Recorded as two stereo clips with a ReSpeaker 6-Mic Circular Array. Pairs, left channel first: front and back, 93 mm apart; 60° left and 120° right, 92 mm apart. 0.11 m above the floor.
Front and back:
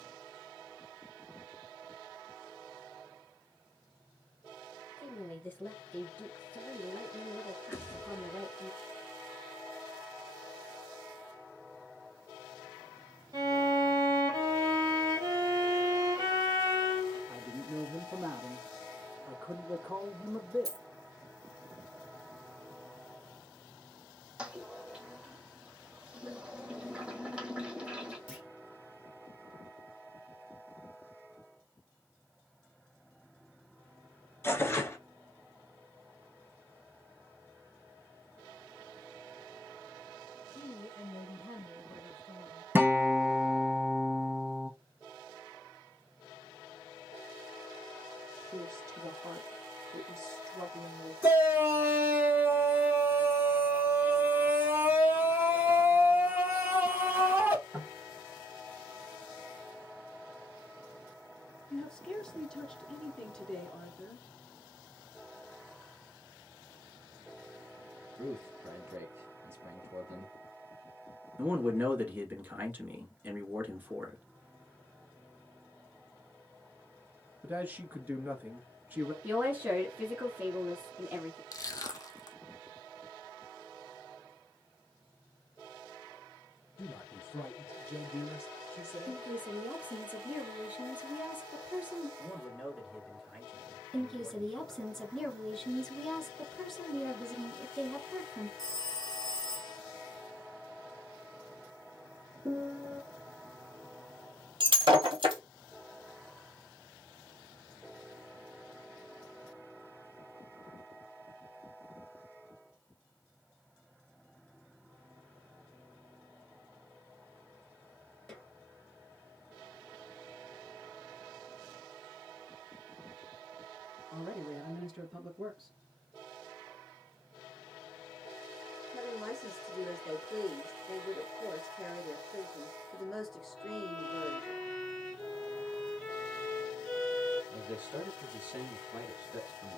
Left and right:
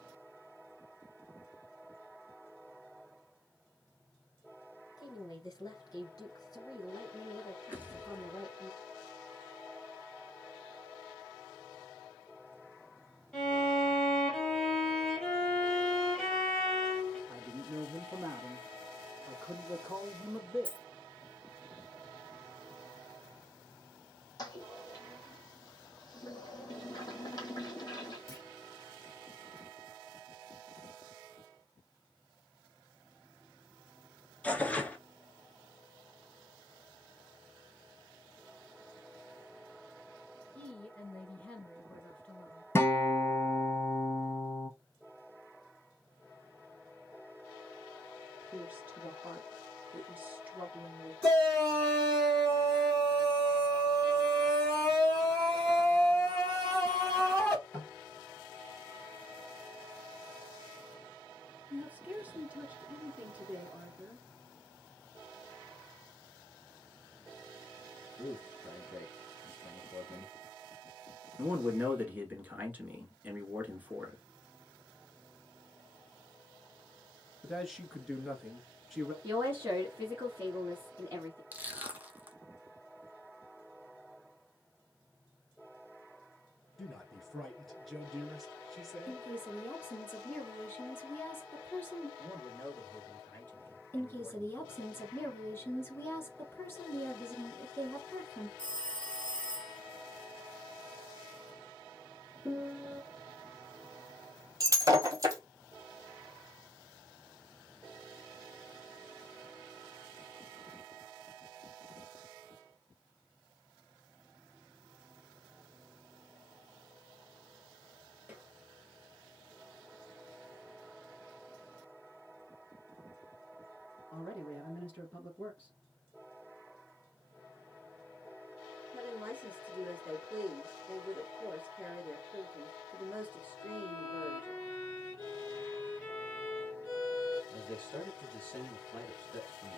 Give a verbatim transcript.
Seemingly this left dude took three lightning little casts upon the right dude. I didn't know him from Adam. I couldn't recall him a bit. To the heart that is struggling with. You have scarcely touched anything today, Arthur. Ruth, cried Drake, and sprang toward him. No one would know that he had been kind to me and reward him for it. But as she could do nothing, she... He always showed physical feebleness in everything. Do not be frightened, Joe dearest, she said. In case of the absence of near relations, we ask the person... No one would know that he had been kind to me. In case of the absence of near relations, we ask the person we are visiting if they have heard from... Already we have a Minister of Public Works. Having license to do as they please, they would of course carry their cruelty to the most extreme version. As they started to descend the flight of steps from the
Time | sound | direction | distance
5.0 | a woman speaking | 60° left | 1.7 m
7.7 | a pop | 55° right | 0.7 m
13.3 | a violin | 140° left | 1.4 m
17.3 | a man speaking | 175° right | 1.2 m
20.6 | a dropped coin | straight behind | 0.9 m
24.4 | a toilet flushing | 105° left | 1.2 m
28.3 | a clunk | 110° left | 1.5 m
34.4 | tearing paper | 5° left | 0.6 m
40.5 | a woman speaking | straight ahead | 1.1 m
42.8 | a guitar | 120° left | 0.8 m
48.4 | a woman speaking | straight behind | 1.2 m
51.2 | a shout | 135° left | 2 m
57.7 | knocking | 120° left | 1.9 m
61.7 | a woman speaking | 70° right | 1.2 m
68.2 | a man speaking | 125° left | 2.5 m
71.4 | a man speaking | 160° right | 1.2 m
77.4 | a man speaking | 150° left | 1.1 m
79.2 | a woman speaking | 145° right | 1.2 m
81.5 | crushing | 45° right | 0.6 m
86.8 | a man speaking | 25° right | 1.3 m
89.1 | a woman speaking | 115° left | 1.5 m
92.2 | a man speaking | 105° left | 1.9 m
93.9 | a woman speaking | 80° left | 1.2 m
98.6 | a phone ringing | 10° right | 0.9 m
102.5 | a piano | 155° left | 1.9 m
104.6 | breaking glass | 165° right | 1.3 m
118.3 | a snare drum | 75° right | 1.7 m
124.1 | a man speaking | 100° left | 1.2 m
128.9 | a woman speaking | 90° right | 1.2 m
133.6 | a violin | 80° left | 1.8 m
137.5 | a man speaking | 120° left | 2 m